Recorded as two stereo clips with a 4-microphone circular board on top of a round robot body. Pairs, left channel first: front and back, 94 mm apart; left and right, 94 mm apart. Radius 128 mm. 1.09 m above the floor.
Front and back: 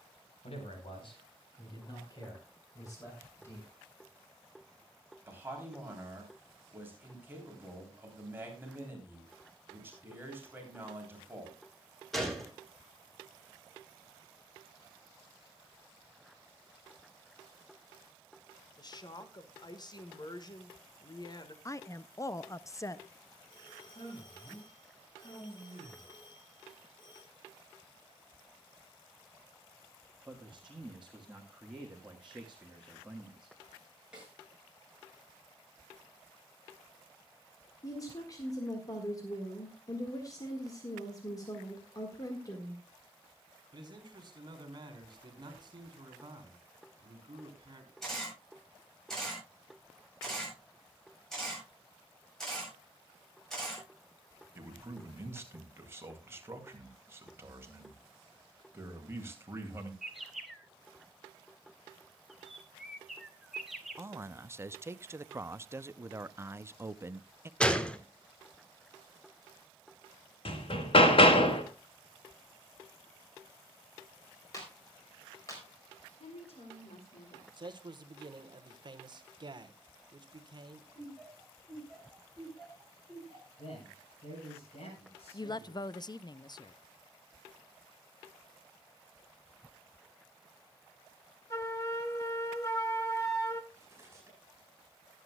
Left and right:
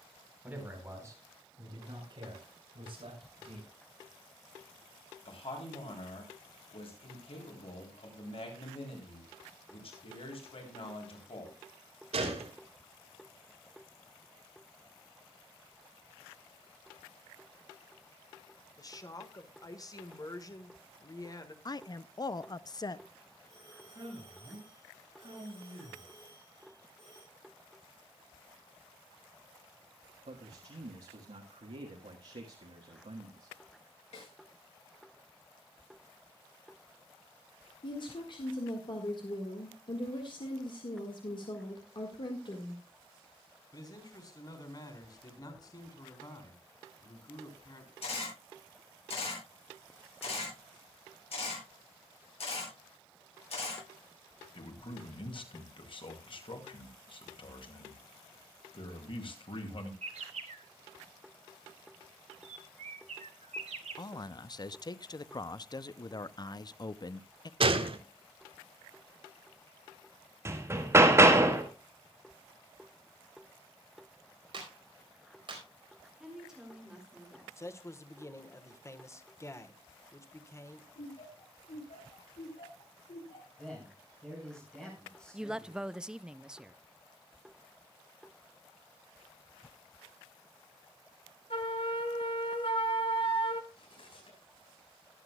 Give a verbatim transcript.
Whatever it was, we did not care. We slept deep. The haughty monarch was incapable of the magnanimity which dares to acknowledge a fault. The shock of icy immersion reanimated. I am all upset. Oh, oh. Butler's genius was not creative like Shakespeare's or Bunyan's. The instructions of my father's will, under which Sandy Seal has been sold, are peremptory. But his interest in other matters did not seem to revive, and grew apparent. It would prove an instinct of self-destruction, said Tarzan. There are at least three hundred. All on us as takes to the cross does it with our eyes open. Such was the beginning of the famous gag, which became... Then, there is dampness. You left Vaux this evening, monsieur.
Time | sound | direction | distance
0.4 | a man speaking | 15° right | 4.5 m
5.3 | a man speaking | 110° left | 3.5 m
12.1 | a gunshot | 90° right | 2.5 m
18.8 | a woman speaking | 40° left | 1.5 m
21.6 | a woman speaking | 50° left | 0.5 m
23.5 | a man speaking | 35° right | 6.5 m
30.2 | a man speaking | 100° right | 1.4 m
34.1 | a snare drum | 100° left | 7 m
37.8 | a woman speaking | 55° left | 1.8 m
43.7 | a man speaking | 135° left | 3.5 m
48.0 | a camera shutter | 85° left | 8.5 m
54.5 | a man speaking | 115° left | 2.5 m
60.0 | a bird | 90° right | 1.2 m
64.0 | a man speaking | 125° left | 0.6 m
67.6 | a gunshot | 80° right | 1.3 m
70.5 | hammering | 25° right | 1.7 m
74.5 | a clap | 55° right | 4.5 m
76.2 | a woman speaking | 5° right | 2.5 m
77.6 | a man speaking | 150° left | 1.3 m
81.0 | laughter | 90° left | 7.5 m
83.6 | a man speaking | 5° left | 5 m
85.3 | a woman speaking | 10° right | 0.6 m
91.5 | a flute | 60° left | 0.5 m
93.7 | cutlery clinking | 115° left | 9 m